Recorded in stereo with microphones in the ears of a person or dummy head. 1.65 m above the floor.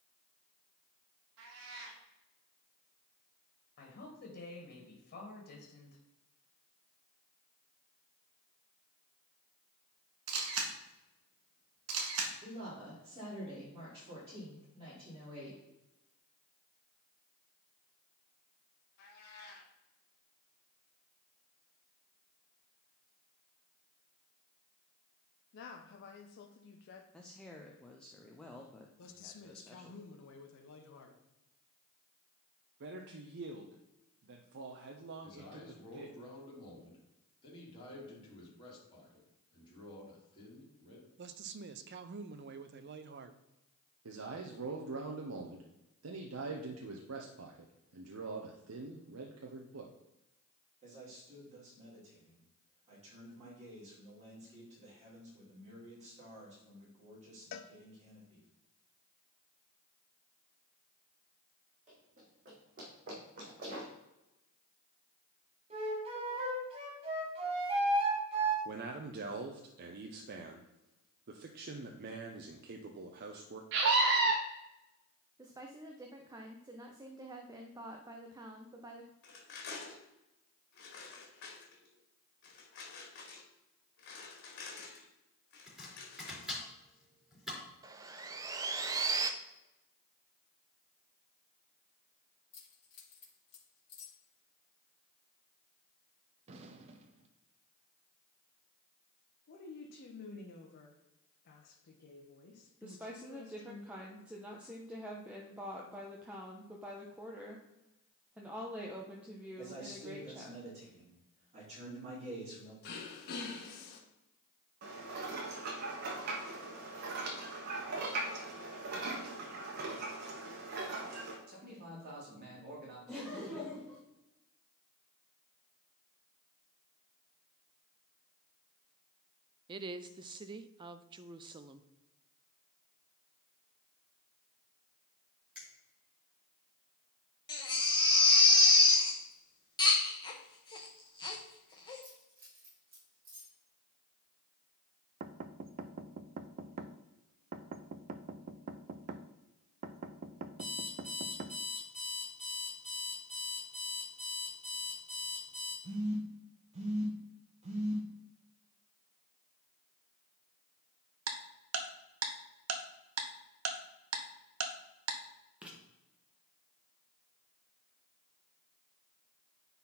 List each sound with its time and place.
1.4 s a cat meowing: 60° right (ahead or behind), 2 m
3.8 s a man speaking: 55° left (ahead or behind), 1.8 m
10.3 s a camera shutter: 85° right, 1.5 m
12.4 s a woman speaking: 25° right (ahead or behind), 4.5 m
19.0 s a cat meowing: 60° left (ahead or behind), 1.7 m
25.5 s a woman speaking: 60° left (ahead or behind), 0.8 m
27.1 s a man speaking: 5° left (ahead or behind), 0.7 m
29.0 s a man speaking: 75° left (ahead or behind), 1.2 m
32.8 s a man speaking: 60° right (ahead or behind), 0.8 m
35.2 s a man speaking: 30° left (ahead or behind), 3.5 m
41.2 s a man speaking: 55° right (ahead or behind), 0.7 m
44.0 s a man speaking: 90° right, 0.9 m
50.8 s a man speaking: 30° right (ahead or behind), 4.5 m
57.5 s a cowbell: 55° left (ahead or behind), 0.6 m
61.9 s running footsteps: 35° right (ahead or behind), 3.5 m; by 63.9 s 50° right (ahead or behind), 3.5 m
65.7 s a flute: 30° right (ahead or behind), 2.5 m
68.7 s a man speaking: 55° right (ahead or behind), 0.8 m
73.7 s a scream: 60° right (ahead or behind), 0.9 m
75.4 s a woman speaking: 20° right (ahead or behind), 0.7 m
79.2 s cutlery clinking: 55° left (ahead or behind), 2.0 m
85.7 s chopping: centre (ahead or behind), 4 m
87.8 s sawing: 20° right (ahead or behind), 0.6 m
92.5 s keys jangling: 35° left (ahead or behind), 3 m
96.5 s an explosion: 35° right (ahead or behind), 0.8 m
99.5 s a woman speaking: 60° left (ahead or behind), 1.1 m
102.8 s a woman speaking: 5° right (ahead or behind), 0.9 m
109.6 s a man speaking: 40° right (ahead or behind), 4.5 m
112.8 s throat clearing: 55° left (ahead or behind), 1.6 m
114.8 s dishes clattering: 50° right (ahead or behind), 1.4 m
121.5 s a man speaking: 50° right (ahead or behind), 3 m
123.1 s laughter: centre (ahead or behind), 3 m
129.7 s a woman speaking: 25° right (ahead or behind), 0.5 m
135.6 s a finger snap: 5° right (ahead or behind), 3.5 m
137.5 s a baby crying: 25° left (ahead or behind), 1.2 m
142.0 s keys jangling: 25° right (ahead or behind), 3.5 m
145.2 s knocking: 45° right (ahead or behind), 0.5 m
150.6 s an alarm clock: 5° right (ahead or behind), 4.5 m
155.8 s a phone buzzing: 35° right (ahead or behind), 1.1 m
161.3 s ticking: 80° right, 1.0 m
165.6 s writing: 10° right (ahead or behind), 1.5 m